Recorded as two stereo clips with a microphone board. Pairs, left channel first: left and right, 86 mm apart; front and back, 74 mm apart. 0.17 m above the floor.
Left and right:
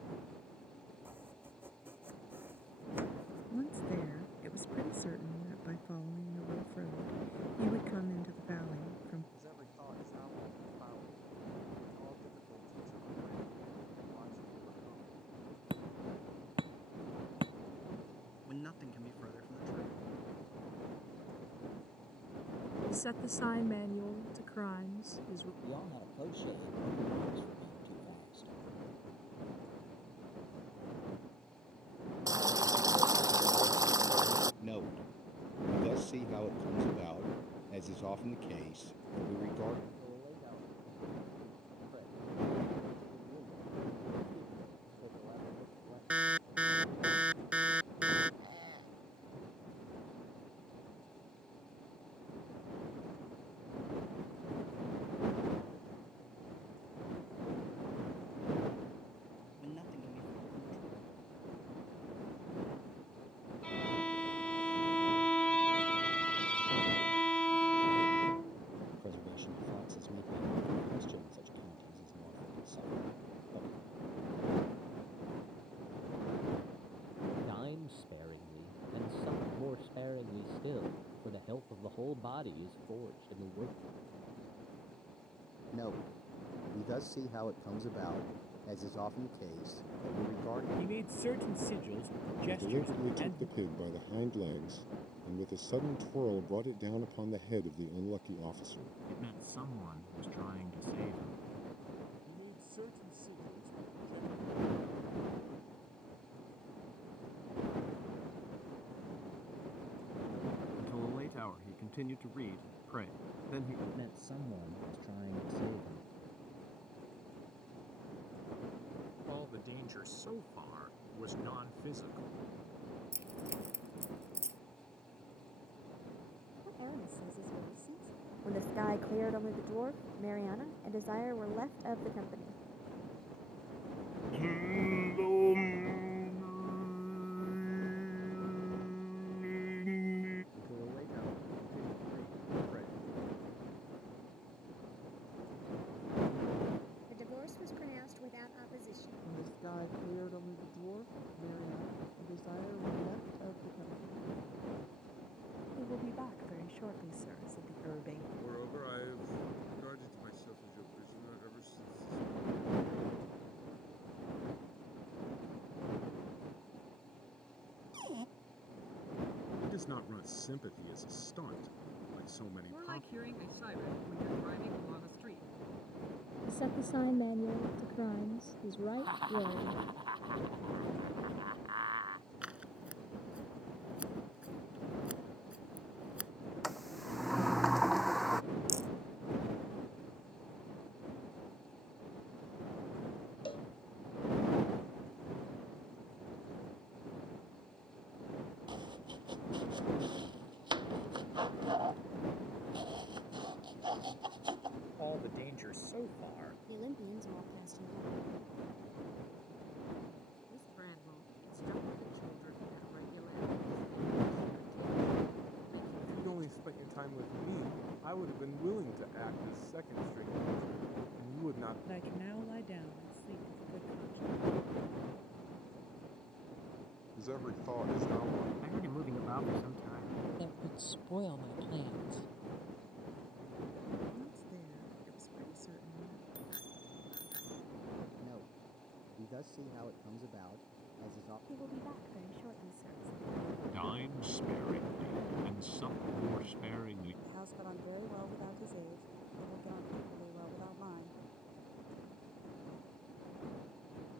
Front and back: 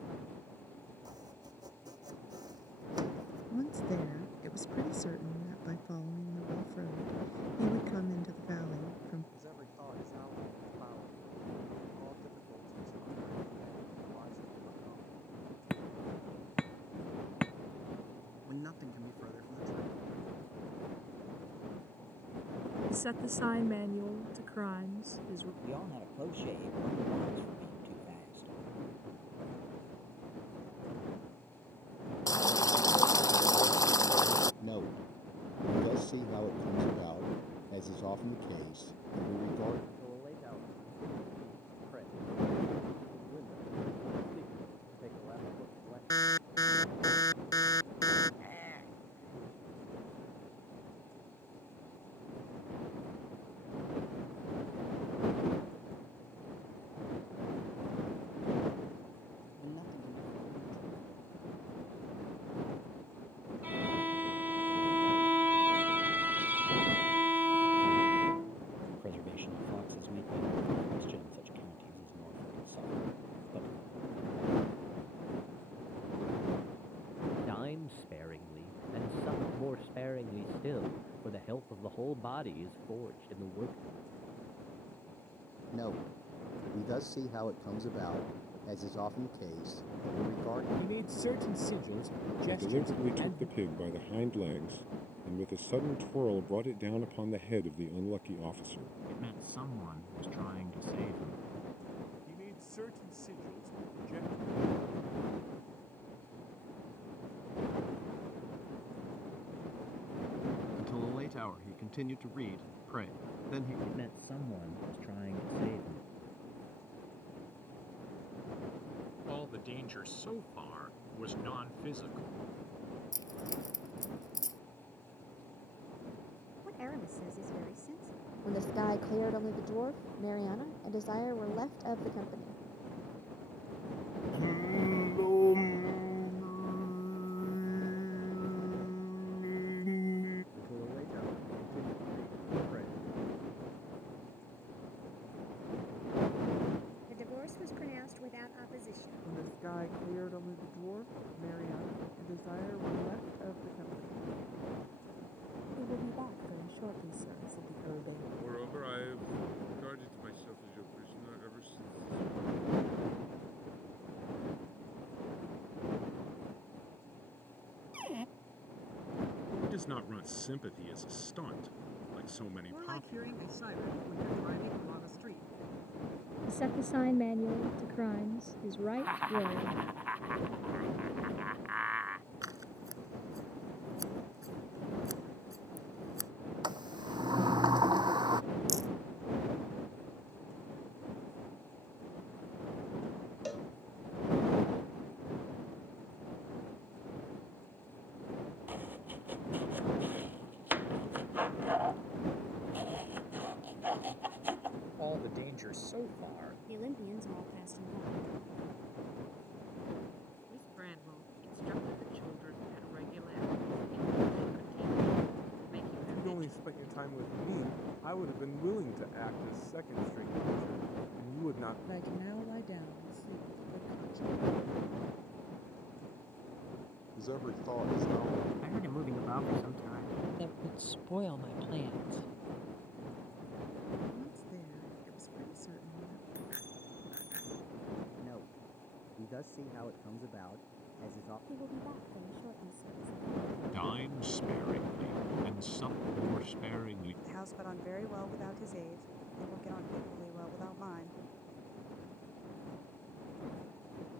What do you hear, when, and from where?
1.1 s chopping: 155° right
3.5 s a woman speaking: 25° left
9.3 s a man speaking: 140° right
15.7 s hammering: 80° right
18.4 s a man speaking: 170° left
22.9 s a woman speaking: 135° left
25.6 s a man speaking: 120° left
32.3 s boiling: 45° right
34.6 s a man speaking: straight ahead
39.9 s a man speaking: 95° right
46.1 s an alarm: 20° right
48.4 s a squeak: 65° right
59.6 s a man speaking: straight ahead
63.6 s a violin: 150° left
68.9 s a man speaking: 115° right
77.4 s a man speaking: 70° right
85.7 s a man speaking: 40° left
90.8 s a man speaking: 30° left
92.5 s a man speaking: 120° right
99.1 s a man speaking: 135° right
102.3 s a man speaking: 85° right
110.8 s a man speaking: 60° left
113.8 s a man speaking: 65° right
119.3 s a man speaking: 70° right
123.1 s keys jangling: 35° right
126.7 s a woman speaking: 100° right
128.4 s a woman speaking: 25° right
134.3 s singing: 10° left
140.5 s a man speaking: 40° left
147.1 s a woman speaking: 135° right
149.2 s a woman speaking: 65° left
155.8 s a woman speaking: 170° left
158.4 s a man speaking: 115° left
167.9 s a cupboard door: 110° right
169.7 s a man speaking: 75° left
172.7 s a woman speaking: 150° right
176.5 s a woman speaking: 75° left
179.0 s laughter: 115° right
182.4 s scissors: 165° right
186.6 s a sliding door: straight behind
188.7 s a rattle: 145° right
193.4 s a cowbell: 90° left
198.7 s chopping: 115° right
205.0 s a man speaking: 145° left
206.7 s a woman speaking: 130° right
210.5 s a woman speaking: 110° left
216.0 s a man speaking: 45° right
221.9 s a woman speaking: 25° left
227.2 s a man speaking: 10° right
228.6 s a man speaking: 140° right
230.4 s a woman speaking: 70° left
234.1 s a woman speaking: 45° right
236.3 s a bicycle bell: 120° left
238.2 s a man speaking: 60° right
241.5 s a woman speaking: 170° right
243.7 s a man speaking: 55° right
247.2 s a woman speaking: 90° right